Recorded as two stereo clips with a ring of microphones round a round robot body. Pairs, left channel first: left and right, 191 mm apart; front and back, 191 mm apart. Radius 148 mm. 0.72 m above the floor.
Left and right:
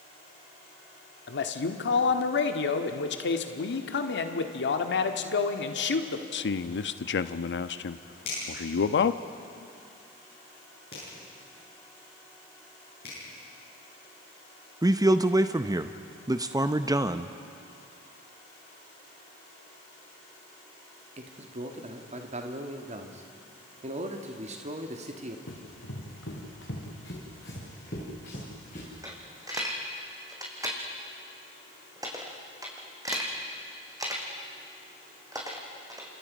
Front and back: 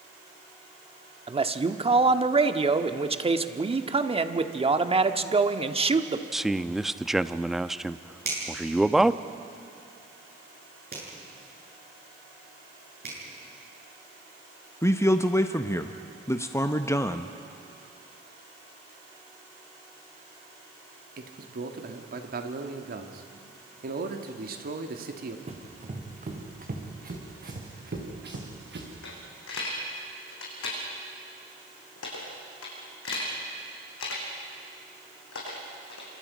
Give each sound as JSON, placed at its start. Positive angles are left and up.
{"t": 1.3, "sound": "a man speaking", "azimuth_deg": 120, "distance_m": 1.4}
{"t": 6.3, "sound": "a man speaking", "azimuth_deg": 90, "distance_m": 0.8}
{"t": 8.2, "sound": "a finger snap", "azimuth_deg": 140, "distance_m": 9.0}
{"t": 14.8, "sound": "a man speaking", "azimuth_deg": -50, "distance_m": 0.8}
{"t": 21.2, "sound": "a man speaking", "azimuth_deg": -145, "distance_m": 1.7}
{"t": 25.5, "sound": "running footsteps", "azimuth_deg": 125, "distance_m": 4.0}
{"t": 29.0, "sound": "a dropped coin", "azimuth_deg": -20, "distance_m": 5.0}